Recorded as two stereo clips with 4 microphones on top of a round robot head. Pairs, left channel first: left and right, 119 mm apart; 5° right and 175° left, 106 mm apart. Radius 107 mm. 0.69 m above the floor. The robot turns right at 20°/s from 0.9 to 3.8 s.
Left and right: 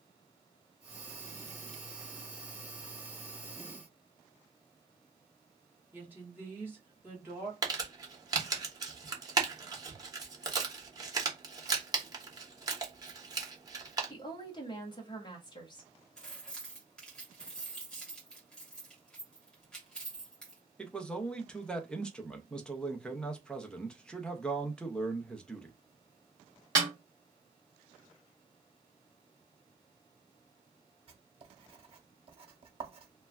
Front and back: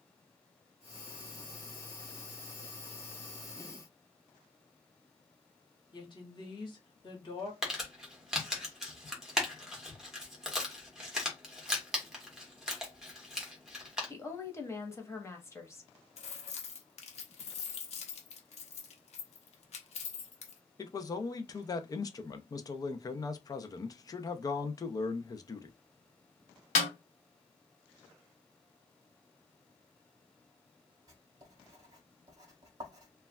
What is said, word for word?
Yet in these the dot the only demands of her masters. It was only to that instrument Mister Lincoln, as president, should have gone to learn his duty.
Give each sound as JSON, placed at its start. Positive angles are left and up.
{"t": 5.9, "sound": "a woman speaking", "azimuth_deg": -20, "distance_m": 1.5}
{"t": 7.6, "sound": "crumpling", "azimuth_deg": -100, "distance_m": 1.1}
{"t": 14.1, "sound": "a woman speaking", "azimuth_deg": 55, "distance_m": 1.1}
{"t": 16.2, "sound": "keys jangling", "azimuth_deg": 5, "distance_m": 0.9}
{"t": 20.8, "sound": "a man speaking", "azimuth_deg": 10, "distance_m": 0.5}
{"t": 26.8, "sound": "a snare drum", "azimuth_deg": -25, "distance_m": 0.9}
{"t": 31.1, "sound": "writing", "azimuth_deg": -130, "distance_m": 1.0}